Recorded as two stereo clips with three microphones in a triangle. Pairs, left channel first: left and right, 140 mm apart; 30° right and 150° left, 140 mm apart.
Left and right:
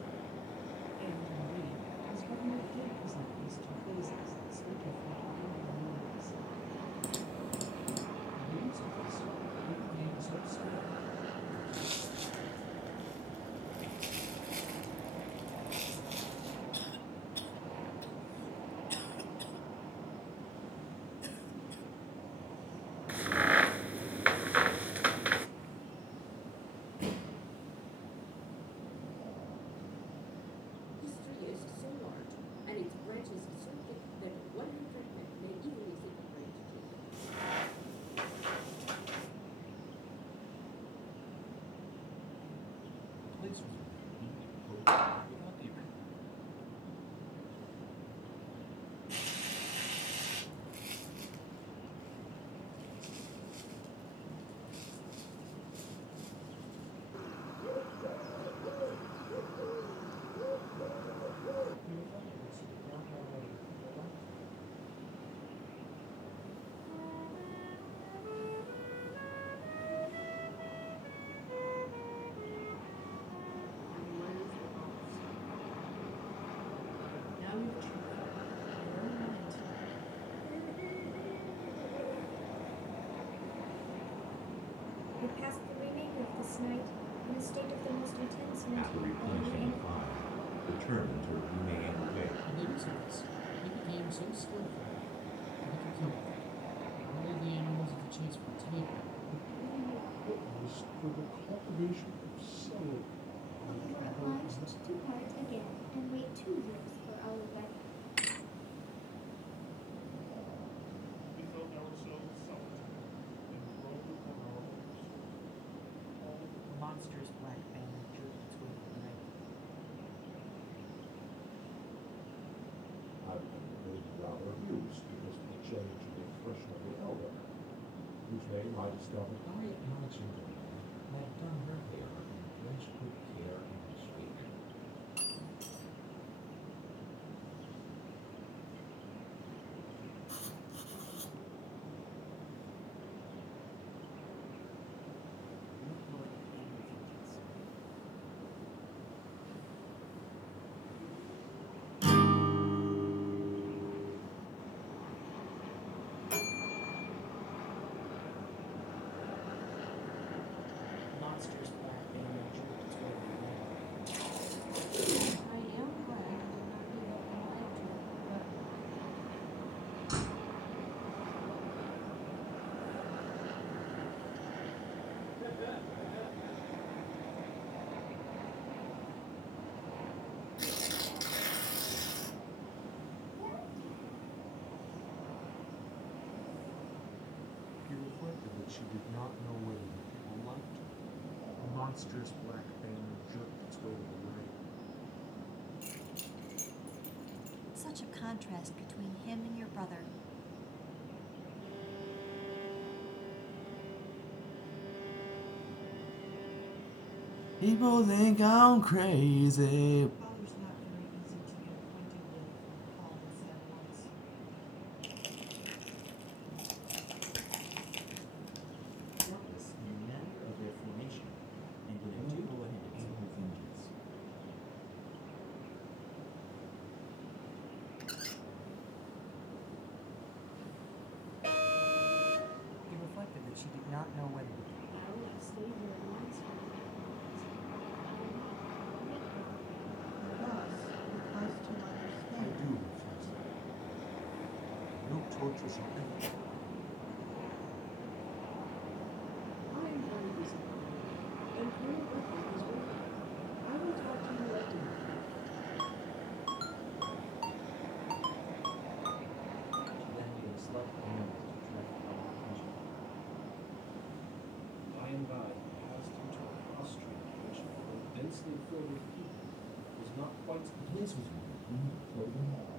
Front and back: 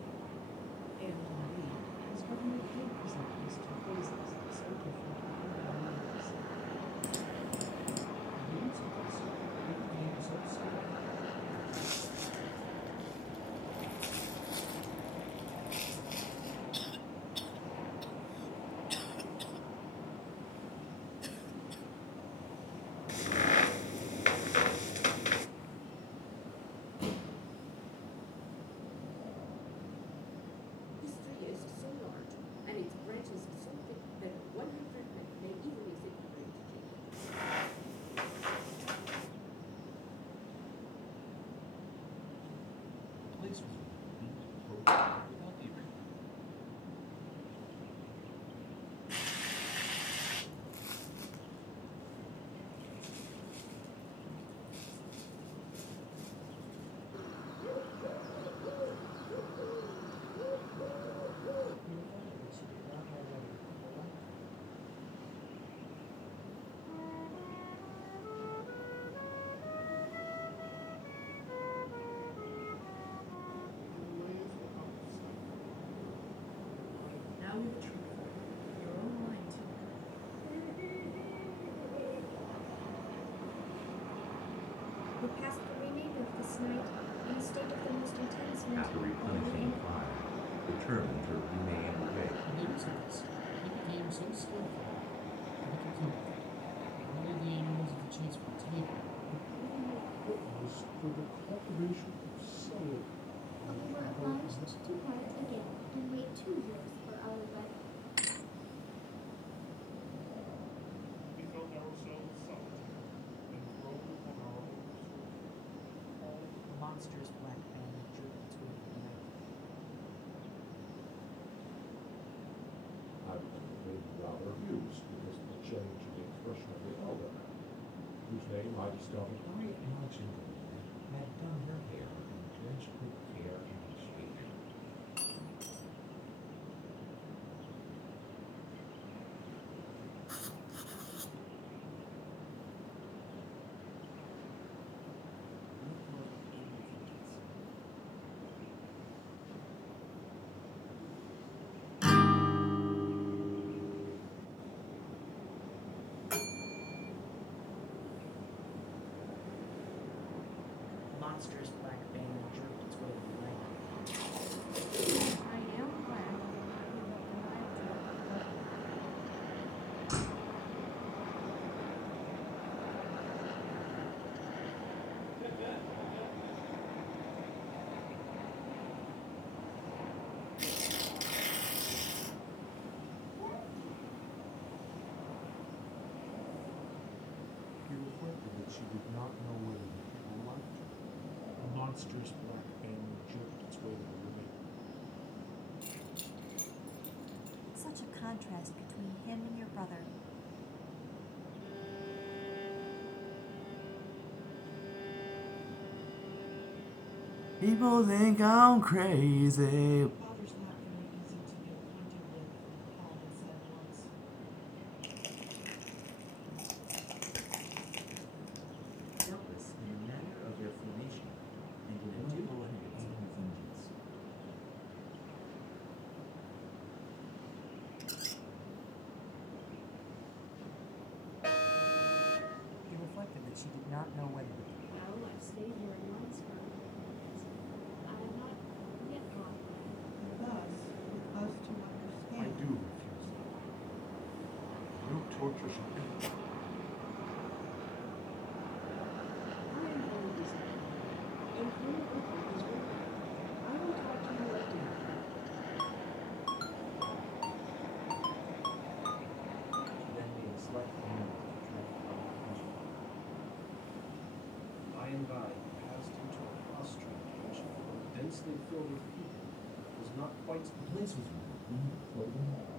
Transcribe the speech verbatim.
A L M B has government paid for these two phases, so different and needs. Needs of the school and names of school. We passed the remainder of this night in a state of the most intense mental After replenishing fire, determined to remain awake. In the results, he became so skillful that he could kill them. All the animals of the chase were taken. Fitness for the cultivation of soul. But we were obliged to part again and wait two years for our wedding. We felt ourselves solitary and grown upon our own. The monster's black banner jerked between the night. I made rather amused because of the change in the expression of the elder, whose name I discovered I imagined had done her hair and dressed with care and distinction. Monster's black banner jerked its way to the night. I am glad I did not give up the night to it, but... He reflected that she did not know whether the people liked her. The monster's black banner jerked its way to the right. Such a contrast between him and your brother. People think I'm crazy. Father's not very easy to get acquainted with, Paul had said once. Doubtless in the manner of their formation, and in a due vengeance. He reflected that she did not know whether to I will stay here in one spot. I will not permit her with us, with us to understand. I do refuse that. No torture shall ever be. I am very disappointed. And Colonel Burkhardt is with me. I will talk to you at dinner. Then made a slight amendment to draft our pension. By and by, he passed into a cross-street which, though densely filled with people, was not quite... The place was warm, clothing,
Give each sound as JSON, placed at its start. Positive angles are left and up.
{"t": 1.0, "sound": "a woman speaking", "azimuth_deg": -125, "distance_m": 5.5}
{"t": 7.0, "sound": "typing on a keyboard", "azimuth_deg": 140, "distance_m": 1.5}
{"t": 8.4, "sound": "a man speaking", "azimuth_deg": -105, "distance_m": 5.5}
{"t": 11.5, "sound": "footsteps", "azimuth_deg": -140, "distance_m": 2.5}
{"t": 16.7, "sound": "a cough", "azimuth_deg": 55, "distance_m": 1.0}
{"t": 23.1, "sound": "a crack", "azimuth_deg": -10, "distance_m": 0.7}
{"t": 27.0, "sound": "an explosion", "azimuth_deg": -75, "distance_m": 5.5}
{"t": 31.0, "sound": "a woman speaking", "azimuth_deg": 35, "distance_m": 3.0}
{"t": 37.1, "sound": "a crack", "azimuth_deg": -120, "distance_m": 4.5}
{"t": 43.2, "sound": "a man speaking", "azimuth_deg": 35, "distance_m": 1.3}
{"t": 44.9, "sound": "a clap", "azimuth_deg": -60, "distance_m": 1.3}
{"t": 49.1, "sound": "frying", "azimuth_deg": -125, "distance_m": 4.5}
{"t": 50.5, "sound": "footsteps", "azimuth_deg": -95, "distance_m": 0.8}
{"t": 57.1, "sound": "a bird", "azimuth_deg": 25, "distance_m": 0.7}
{"t": 61.9, "sound": "a man speaking", "azimuth_deg": -155, "distance_m": 3.0}
{"t": 66.9, "sound": "a flute", "azimuth_deg": -90, "distance_m": 0.7}
{"t": 73.8, "sound": "a man speaking", "azimuth_deg": -20, "distance_m": 2.5}
{"t": 77.4, "sound": "a woman speaking", "azimuth_deg": 80, "distance_m": 3.5}
{"t": 80.4, "sound": "laughter", "azimuth_deg": 115, "distance_m": 3.0}
{"t": 85.2, "sound": "a woman speaking", "azimuth_deg": -60, "distance_m": 3.5}
{"t": 88.8, "sound": "a man speaking", "azimuth_deg": 85, "distance_m": 3.0}
{"t": 92.5, "sound": "a man speaking", "azimuth_deg": 125, "distance_m": 1.9}
{"t": 99.3, "sound": "a man speaking", "azimuth_deg": -100, "distance_m": 5.0}
{"t": 103.7, "sound": "a woman speaking", "azimuth_deg": 105, "distance_m": 2.0}
{"t": 108.2, "sound": "a thud", "azimuth_deg": 160, "distance_m": 0.6}
{"t": 111.3, "sound": "a man speaking", "azimuth_deg": 50, "distance_m": 4.0}
{"t": 116.7, "sound": "a man speaking", "azimuth_deg": -30, "distance_m": 1.7}
{"t": 123.2, "sound": "a man speaking", "azimuth_deg": -65, "distance_m": 3.0}
{"t": 129.4, "sound": "a man speaking", "azimuth_deg": 130, "distance_m": 3.5}
{"t": 135.2, "sound": "breaking glass", "azimuth_deg": 50, "distance_m": 4.0}
{"t": 140.3, "sound": "writing", "azimuth_deg": 60, "distance_m": 1.5}
{"t": 145.8, "sound": "a man speaking", "azimuth_deg": 140, "distance_m": 1.8}
{"t": 152.0, "sound": "a guitar", "azimuth_deg": -125, "distance_m": 1.2}
{"t": 156.3, "sound": "a bell", "azimuth_deg": -120, "distance_m": 5.0}
{"t": 161.1, "sound": "a man speaking", "azimuth_deg": 70, "distance_m": 3.5}
{"t": 164.1, "sound": "tape being pulled", "azimuth_deg": 55, "distance_m": 4.0}
{"t": 165.4, "sound": "a woman speaking", "azimuth_deg": -90, "distance_m": 1.2}
{"t": 170.1, "sound": "a door slam", "azimuth_deg": -145, "distance_m": 1.4}
{"t": 175.4, "sound": "laughter", "azimuth_deg": 150, "distance_m": 2.5}
{"t": 180.6, "sound": "tearing paper", "azimuth_deg": 145, "distance_m": 2.5}
{"t": 183.3, "sound": "a child speaking", "azimuth_deg": -70, "distance_m": 4.5}
{"t": 187.9, "sound": "a man speaking", "azimuth_deg": 175, "distance_m": 1.3}
{"t": 191.6, "sound": "a man speaking", "azimuth_deg": 150, "distance_m": 1.7}
{"t": 195.8, "sound": "keys jangling", "azimuth_deg": 100, "distance_m": 3.5}
{"t": 197.8, "sound": "a woman speaking", "azimuth_deg": 0, "distance_m": 1.0}
{"t": 201.6, "sound": "a violin", "azimuth_deg": -85, "distance_m": 2.5}
{"t": 207.6, "sound": "singing", "azimuth_deg": 85, "distance_m": 0.5}
{"t": 210.2, "sound": "a woman speaking", "azimuth_deg": 120, "distance_m": 4.5}
{"t": 215.0, "sound": "crushing", "azimuth_deg": 40, "distance_m": 0.9}
{"t": 219.2, "sound": "a man speaking", "azimuth_deg": 80, "distance_m": 2.5}
{"t": 222.1, "sound": "a man speaking", "azimuth_deg": -95, "distance_m": 6.0}
{"t": 228.0, "sound": "a squeak", "azimuth_deg": 170, "distance_m": 0.7}
{"t": 231.4, "sound": "an alarm", "azimuth_deg": -110, "distance_m": 5.0}
{"t": 232.9, "sound": "a man speaking", "azimuth_deg": -45, "distance_m": 1.0}
{"t": 234.8, "sound": "a woman speaking", "azimuth_deg": -70, "distance_m": 3.0}
{"t": 240.2, "sound": "a woman speaking", "azimuth_deg": -35, "distance_m": 2.5}
{"t": 242.4, "sound": "a man speaking", "azimuth_deg": 85, "distance_m": 1.2}
{"t": 246.2, "sound": "a whoosh", "azimuth_deg": 55, "distance_m": 1.0}
{"t": 249.7, "sound": "a woman speaking", "azimuth_deg": -75, "distance_m": 6.0}
{"t": 255.8, "sound": "a ringtone", "azimuth_deg": -70, "distance_m": 1.4}
{"t": 260.0, "sound": "a man speaking", "azimuth_deg": -120, "distance_m": 4.5}
{"t": 264.9, "sound": "a man speaking", "azimuth_deg": -115, "distance_m": 4.5}
{"t": 270.8, "sound": "a man speaking", "azimuth_deg": 85, "distance_m": 4.0}